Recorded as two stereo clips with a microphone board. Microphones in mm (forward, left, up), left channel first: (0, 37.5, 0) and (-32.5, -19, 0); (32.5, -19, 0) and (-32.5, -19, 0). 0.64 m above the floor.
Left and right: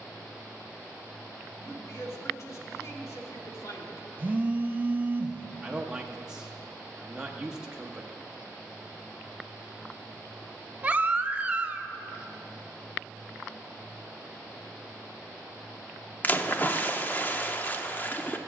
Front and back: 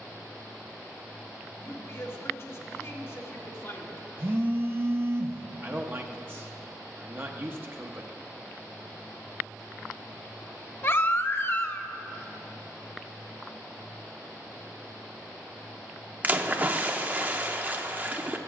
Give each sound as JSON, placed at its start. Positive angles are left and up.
{"t": 1.6, "sound": "a man speaking", "azimuth_deg": 35, "distance_m": 1.3}
{"t": 4.2, "sound": "a phone buzzing", "azimuth_deg": -165, "distance_m": 0.6}
{"t": 5.6, "sound": "a man speaking", "azimuth_deg": 170, "distance_m": 0.6}
{"t": 10.8, "sound": "a baby crying", "azimuth_deg": -55, "distance_m": 0.5}
{"t": 16.2, "sound": "a splash", "azimuth_deg": 120, "distance_m": 0.6}